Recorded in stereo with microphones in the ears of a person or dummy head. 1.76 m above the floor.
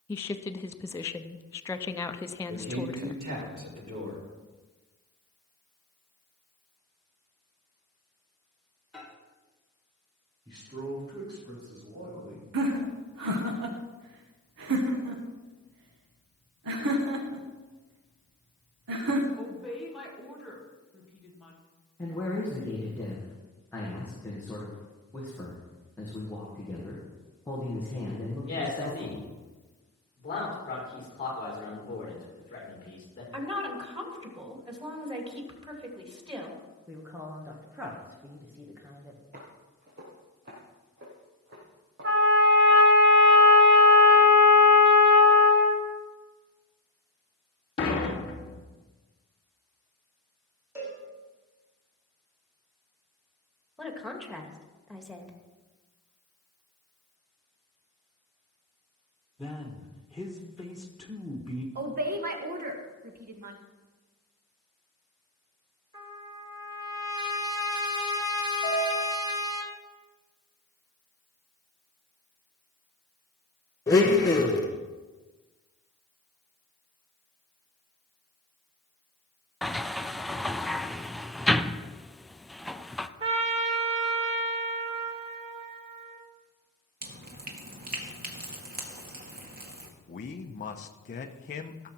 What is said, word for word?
He shifted his position, stretching out his hands toward her. Taps at the door. He strove to express his loyalty. Obey my order, repeated Mud. And where is the gate of death? I asked in a sort of whisper as we walked together, holding his hand and looking at Yes, I see. Blount brought keys clockwise around the board and took the threatening piece, but... I'm not uncomfortable as long as I keep perfectly still. We will call on Doctor Price for you to see the kind of... What a contrast, I said. Then, his face too be... Obey my order, repeated Mud. We must get him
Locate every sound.
0.1 s a woman speaking: 15° left (ahead or behind), 0.7 m
2.5 s a man speaking: 65° right (ahead or behind), 5 m
8.9 s a microwave: centre (ahead or behind), 1.7 m
10.4 s a man speaking: 25° right (ahead or behind), 5 m
12.5 s laughter: 80° right, 1.6 m
19.4 s a woman speaking: 5° right (ahead or behind), 2 m
22.0 s a man speaking: 10° left (ahead or behind), 1.8 m
28.5 s a man speaking: 30° left (ahead or behind), 5.5 m
33.3 s a woman speaking: 20° right (ahead or behind), 3 m
36.9 s a woman speaking: 15° right (ahead or behind), 1.7 m
39.3 s footsteps: 50° right (ahead or behind), 2.5 m; by 42.8 s 60° right (ahead or behind), 6 m
42.0 s a trumpet: 65° right (ahead or behind), 5.5 m
47.8 s dishes clattering: 30° left (ahead or behind), 2.5 m
50.8 s a cowbell: 15° right (ahead or behind), 3 m
53.8 s a woman speaking: 5° right (ahead or behind), 1.8 m
59.4 s a man speaking: centre (ahead or behind), 1.5 m
61.8 s a woman speaking: 55° right (ahead or behind), 1.8 m
65.9 s a trumpet: 20° right (ahead or behind), 2 m
68.6 s a piano: 25° left (ahead or behind), 4.5 m
73.9 s a blender: 20° left (ahead or behind), 1.1 m
79.6 s a sliding door: centre (ahead or behind), 0.5 m
83.2 s a trumpet: 35° right (ahead or behind), 0.8 m
87.0 s dripping: 50° right (ahead or behind), 1.8 m
90.1 s a man speaking: 45° left (ahead or behind), 0.9 m